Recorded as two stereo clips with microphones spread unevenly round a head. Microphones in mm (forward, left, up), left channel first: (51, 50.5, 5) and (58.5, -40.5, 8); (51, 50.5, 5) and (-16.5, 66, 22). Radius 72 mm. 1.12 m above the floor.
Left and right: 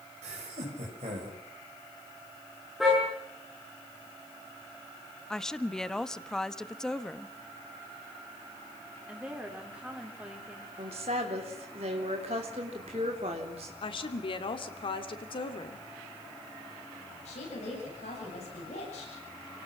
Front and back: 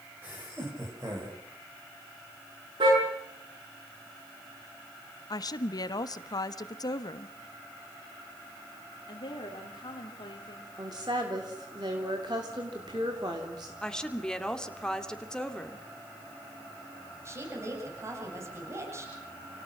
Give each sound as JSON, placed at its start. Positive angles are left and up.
{"t": 0.2, "sound": "laughter", "azimuth_deg": -115, "distance_m": 6.5}
{"t": 2.8, "sound": "a car horn", "azimuth_deg": -175, "distance_m": 6.5}
{"t": 5.3, "sound": "a woman speaking", "azimuth_deg": 10, "distance_m": 1.2}
{"t": 9.1, "sound": "a woman speaking", "azimuth_deg": -10, "distance_m": 3.0}
{"t": 10.8, "sound": "a woman speaking", "azimuth_deg": -130, "distance_m": 3.0}
{"t": 13.8, "sound": "a woman speaking", "azimuth_deg": 70, "distance_m": 2.5}
{"t": 17.2, "sound": "a woman speaking", "azimuth_deg": 120, "distance_m": 8.0}